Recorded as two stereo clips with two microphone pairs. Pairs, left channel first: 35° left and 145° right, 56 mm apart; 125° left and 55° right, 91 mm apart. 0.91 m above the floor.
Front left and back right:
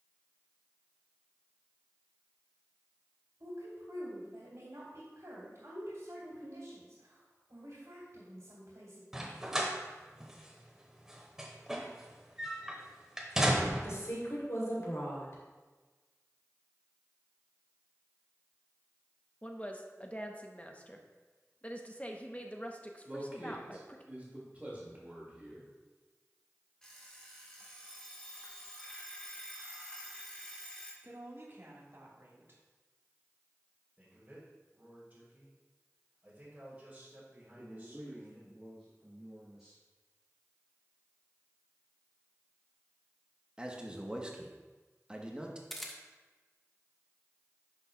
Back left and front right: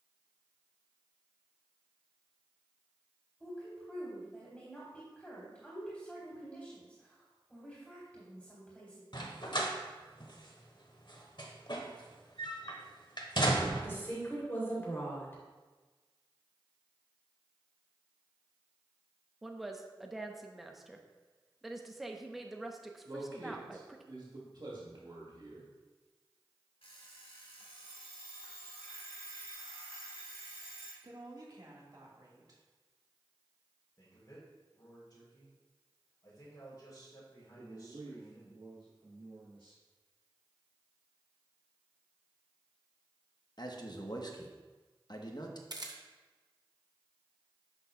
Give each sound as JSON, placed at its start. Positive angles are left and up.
{"t": 3.4, "sound": "a woman speaking", "azimuth_deg": -155, "distance_m": 2.5}
{"t": 9.1, "sound": "a dog barking", "azimuth_deg": 140, "distance_m": 1.0}
{"t": 13.8, "sound": "a woman speaking", "azimuth_deg": 65, "distance_m": 2.5}
{"t": 19.4, "sound": "a woman speaking", "azimuth_deg": 30, "distance_m": 0.6}
{"t": 23.1, "sound": "a man speaking", "azimuth_deg": -85, "distance_m": 1.8}
{"t": 26.8, "sound": "an alarm clock", "azimuth_deg": 115, "distance_m": 1.3}
{"t": 31.0, "sound": "a woman speaking", "azimuth_deg": -100, "distance_m": 1.5}
{"t": 34.0, "sound": "a man speaking", "azimuth_deg": 160, "distance_m": 1.7}
{"t": 37.5, "sound": "a man speaking", "azimuth_deg": -60, "distance_m": 2.5}
{"t": 43.6, "sound": "a man speaking", "azimuth_deg": 150, "distance_m": 0.9}
{"t": 45.7, "sound": "a camera shutter", "azimuth_deg": -45, "distance_m": 0.8}